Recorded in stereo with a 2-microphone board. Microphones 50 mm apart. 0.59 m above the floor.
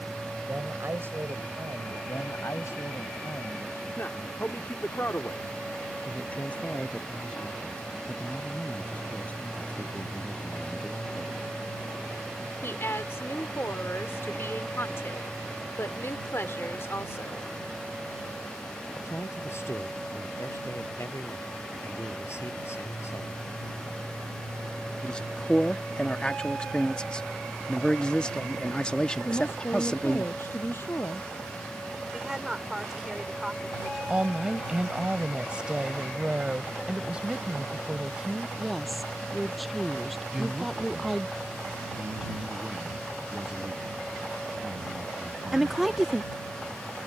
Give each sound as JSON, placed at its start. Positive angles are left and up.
{"t": 0.5, "sound": "a man speaking", "side_deg": -50}
{"t": 2.1, "sound": "a man speaking", "side_deg": 65}
{"t": 4.0, "sound": "a man speaking", "side_deg": 50}
{"t": 6.0, "sound": "a man speaking", "side_deg": 25}
{"t": 12.6, "sound": "a woman speaking", "side_deg": 55}
{"t": 18.9, "sound": "a man speaking", "side_deg": 65}
{"t": 25.0, "sound": "a man speaking", "side_deg": 20}
{"t": 29.2, "sound": "a woman speaking", "side_deg": 50}
{"t": 32.1, "sound": "a woman speaking", "side_deg": -10}
{"t": 34.1, "sound": "a woman speaking", "side_deg": -20}
{"t": 38.6, "sound": "a woman speaking", "side_deg": 0}
{"t": 40.3, "sound": "a man speaking", "side_deg": -15}
{"t": 45.5, "sound": "a woman speaking", "side_deg": -10}